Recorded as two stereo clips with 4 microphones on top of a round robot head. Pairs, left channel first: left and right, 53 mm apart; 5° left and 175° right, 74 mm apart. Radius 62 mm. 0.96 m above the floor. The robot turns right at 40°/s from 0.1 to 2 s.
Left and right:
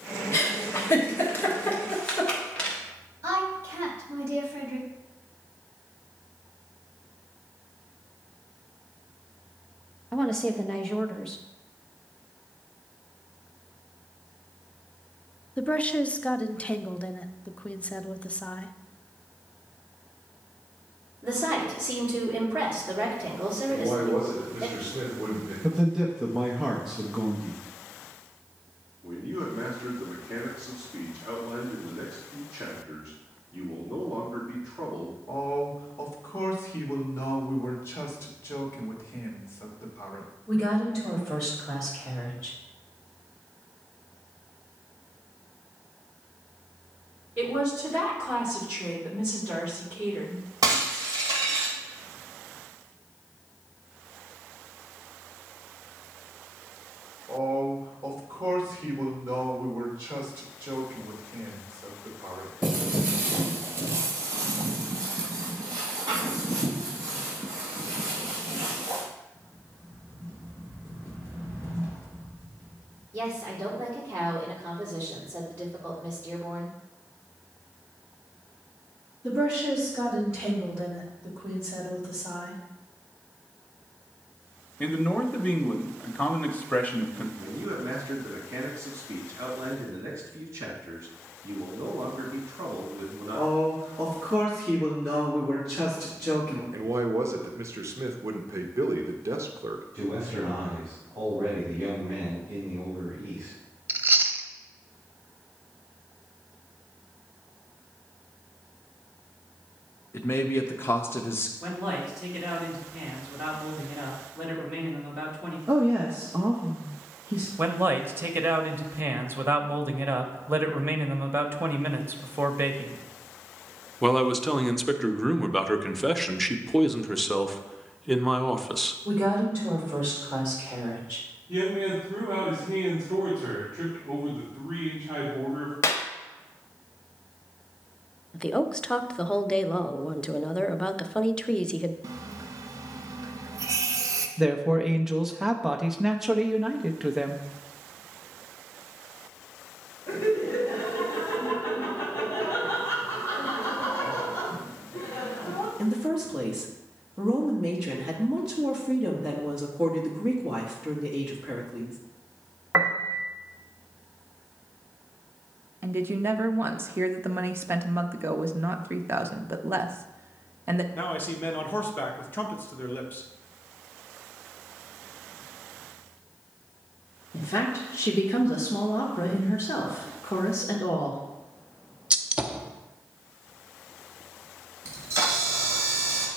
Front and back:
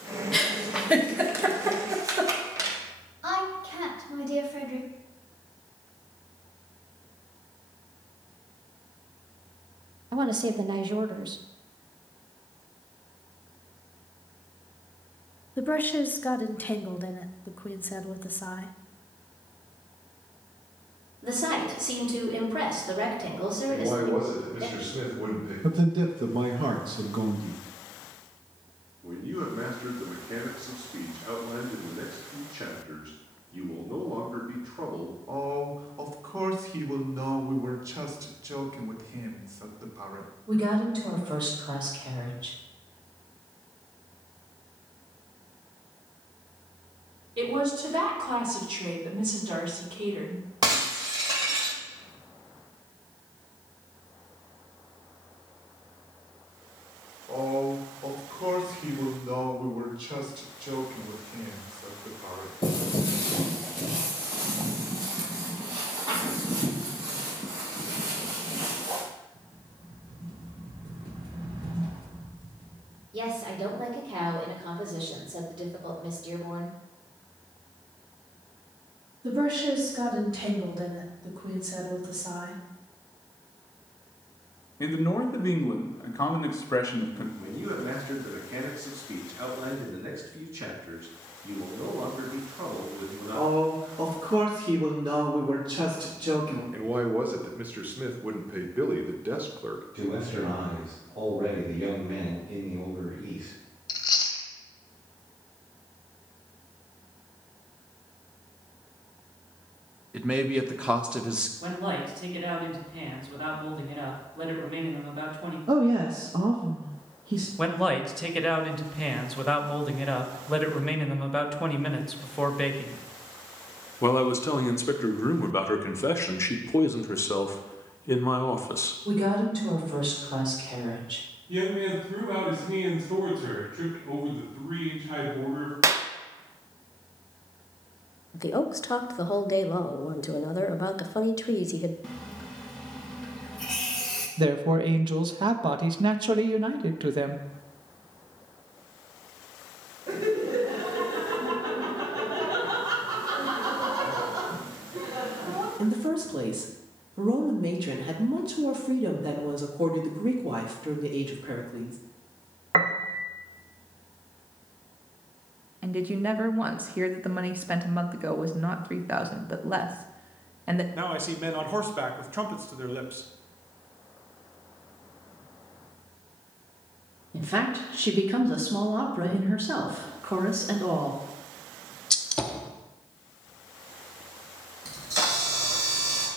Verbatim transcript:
I can't, my dear Frederick. I want to see if the neige orders. The brushes got entangled in it, the Queen said with a sigh. The sight seemed to impress the rectangle, sir. Why was it? Mister Smith wouldn't pick. But the depth of my hearts had gone deep. When you have mastered the mechanics of speech outlined in the next few chapters, you will no longer be troubled. Oh, of course he will know we were just joking with him, said the parrot. We got into our first-class carriage. It was to that class of trade that Missus Darcy catered. Oh, of course he will know we were just joking with him, said the parrot. Yes, I don't like a cow in a composition, said the difficult Miss Dearborn. The brushes got entangled in it, the Queen said with a sigh. In the north of England, a common expression of... When you have mastered the mechanics of speech outlined in the next few chapters, you will no longer be troubled with... Oh, of course he will know we were just joking. And why was it that Mister Smith wouldn't pay Billy, the desk clerk? To Western eyes, already the young man in the older East. It may be at the cost of his... When light, take it out into pans without holding it up. Let it remain in them about twenty... Oh, yes. Oh, he's... When light, take it out into pans without molding it up. Let it remain in them about twenty minutes before baking. While I was telling Inspector Groom about her confession, she poisoned herself in my office. We got into our first-class carriage. The young man threw out his hands towards her, tripped over the three-inch high border... The Oaks talked the whole day long, one to another, about the funny trees he had... Therefore angels have bodies naturally united to them. In the first place, the Roman matron had much more freedom than was accorded the Greek wife during the age of Pericles. And did you never once hear that the money spent a month ago was not three thousand, but less? And that... Now I see men on horseback with trumpets to their lips. In fact, she becomes a small opera in herself, chorus and all.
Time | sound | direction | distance
0.3 | a giggle | 90° left | 1.4 m
3.2 | a woman speaking | 135° right | 2.5 m
10.1 | a woman speaking | 170° left | 0.8 m
15.6 | a woman speaking | 45° left | 0.5 m
21.2 | a woman speaking | 160° right | 2.5 m
23.7 | a man speaking | 160° right | 2.5 m
25.6 | a man speaking | 175° right | 0.6 m
29.0 | a man speaking | 165° right | 1.9 m
35.3 | a man speaking | 135° left | 1.5 m
40.5 | a woman speaking | 170° left | 2.5 m
47.4 | a woman speaking | 160° right | 2.5 m
50.6 | breaking glass | 130° right | 1.6 m
57.3 | a man speaking | 150° right | 3 m
62.6 | footsteps | 10° right | 1.0 m
69.3 | a rattle | 160° left | 1.3 m
73.1 | a woman speaking | 160° right | 2.5 m
79.2 | a woman speaking | 160° right | 3 m
84.8 | a man speaking | 35° left | 0.7 m
87.4 | a man speaking | 125° right | 2 m
93.3 | a man speaking | 175° right | 2.5 m
96.7 | a man speaking | 110° right | 0.7 m
99.9 | a man speaking | 140° right | 3 m
103.9 | chewing | 35° right | 0.6 m
110.1 | a man speaking | 110° left | 0.6 m
111.6 | a man speaking | 165° right | 2.5 m
115.7 | a woman speaking | 150° right | 0.7 m
117.6 | a man speaking | 80° right | 0.9 m
124.0 | a man speaking | 5° left | 0.7 m
129.1 | a woman speaking | 155° right | 2.5 m
131.5 | a man speaking | 160° right | 2 m
135.8 | a clap | 135° left | 0.5 m
138.3 | a woman speaking | 20° left | 0.6 m
142.0 | a running tap | 85° right | 0.6 m
144.4 | a man speaking | 175° right | 0.5 m
150.1 | laughter | 145° left | 1.7 m
155.8 | a woman speaking | 165° right | 1.4 m
162.7 | a piano | 160° right | 0.6 m
165.8 | a woman speaking | 115° right | 0.6 m
170.9 | a man speaking | 135° left | 0.9 m
177.3 | a woman speaking | 130° left | 0.9 m
182.1 | a gunshot | 60° right | 0.6 m
184.8 | a camera shutter | 130° right | 1.7 m